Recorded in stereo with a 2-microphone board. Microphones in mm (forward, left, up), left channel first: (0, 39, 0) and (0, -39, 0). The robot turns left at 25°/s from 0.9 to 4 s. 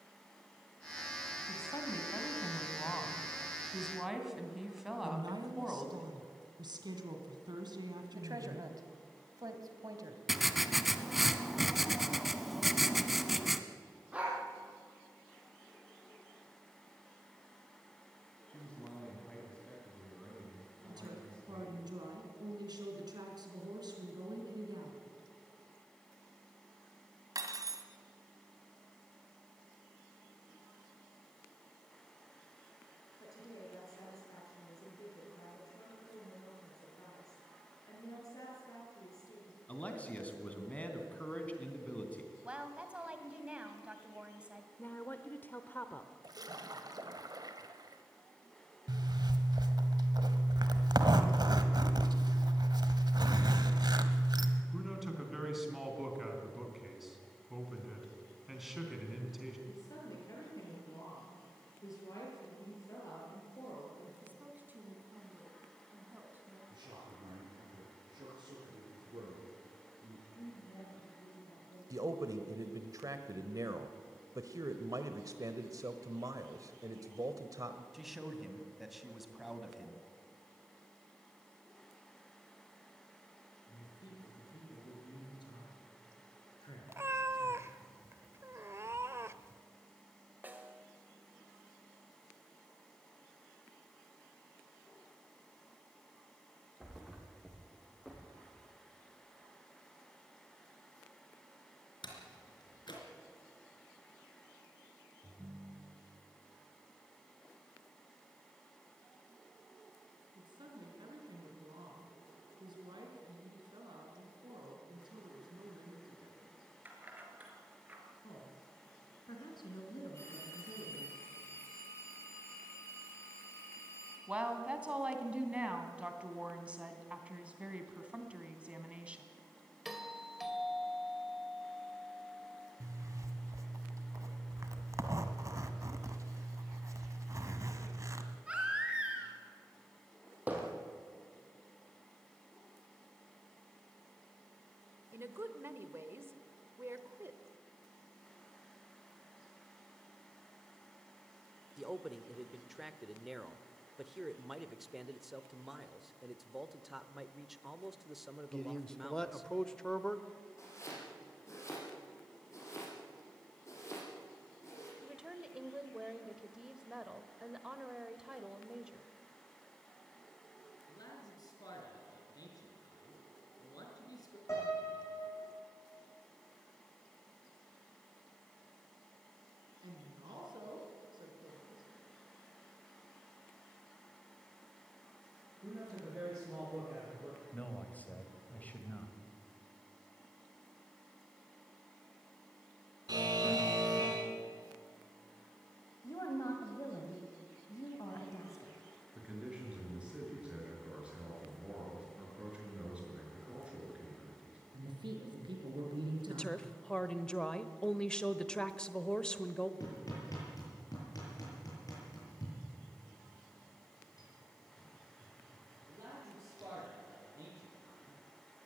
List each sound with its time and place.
1.5 s a woman speaking: 60° left, 3 m; by 6.0 s 5° right, 3 m
5.0 s a woman speaking: 65° right (ahead or behind), 3 m
8.1 s a woman speaking: 55° right (ahead or behind), 2.5 m
10.3 s writing: centre (ahead or behind), 1.1 m
14.1 s a dog barking: 15° right (ahead or behind), 5 m
18.5 s a man speaking: 10° left (ahead or behind), 3.5 m
20.8 s a woman speaking: 65° right (ahead or behind), 4.5 m
27.4 s cutlery clinking: 50° right (ahead or behind), 1.7 m
33.2 s a woman speaking: 50° left (ahead or behind), 7 m
39.7 s a man speaking: 20° left (ahead or behind), 3 m
42.4 s a woman speaking: 15° right (ahead or behind), 2.5 m
44.8 s a woman speaking: 25° left (ahead or behind), 1.0 m
46.2 s a splash: 55° right (ahead or behind), 1.6 m
48.9 s a zipper: 65° right (ahead or behind), 1.5 m
54.7 s a man speaking: centre (ahead or behind), 4 m
59.7 s a woman speaking: 45° left (ahead or behind), 7.5 m
64.2 s a woman speaking: 25° right (ahead or behind), 3 m
66.7 s a man speaking: 75° right (ahead or behind), 7 m
70.3 s a woman speaking: 80° left, 7 m
71.9 s a man speaking: 50° right (ahead or behind), 1.3 m
77.9 s a man speaking: 5° right (ahead or behind), 2.5 m
83.7 s a man speaking: 75° left (ahead or behind), 7 m
86.9 s a cat meowing: 35° right (ahead or behind), 0.7 m
90.4 s a snare drum: 20° right (ahead or behind), 2 m
96.8 s a thud: centre (ahead or behind), 5.5 m
102.0 s a door slam: 70° left (ahead or behind), 4 m
105.2 s a ringtone: 30° right (ahead or behind), 3 m
110.3 s a woman speaking: 75° right (ahead or behind), 5.5 m
116.8 s keys jangling: 20° right (ahead or behind), 4 m
118.2 s a woman speaking: 75° left (ahead or behind), 4 m
120.1 s a phone ringing: 35° left (ahead or behind), 4.5 m
124.3 s a woman speaking: 15° right (ahead or behind), 2.5 m
129.8 s a doorbell: centre (ahead or behind), 2.5 m
132.8 s a zipper: 40° right (ahead or behind), 1.5 m
138.5 s a baby crying: 10° right (ahead or behind), 3.5 m
140.5 s hammering: 20° right (ahead or behind), 3.5 m
145.1 s a woman speaking: 30° right (ahead or behind), 1.2 m
151.8 s a man speaking: 5° right (ahead or behind), 0.9 m
158.5 s a man speaking: 10° left (ahead or behind), 1.0 m
160.6 s chopping: 40° left (ahead or behind), 6 m
165.0 s a woman speaking: 10° right (ahead or behind), 1.3 m
170.9 s a man speaking: 55° left (ahead or behind), 4.5 m
174.5 s a piano: 40° left (ahead or behind), 7.5 m
179.8 s a woman speaking: 75° right (ahead or behind), 4 m
185.6 s a man speaking: 15° right (ahead or behind), 7.5 m
187.5 s a man speaking: 20° left (ahead or behind), 2.5 m
193.1 s a buzzer: 60° right (ahead or behind), 4.5 m
196.0 s a woman speaking: 45° left (ahead or behind), 2 m
199.2 s a man speaking: 15° right (ahead or behind), 7 m
204.7 s a man speaking: 80° right, 5 m
206.3 s a woman speaking: 10° left (ahead or behind), 1.1 m
209.8 s hammering: 50° left (ahead or behind), 8 m
215.9 s a man speaking: 35° right (ahead or behind), 9 m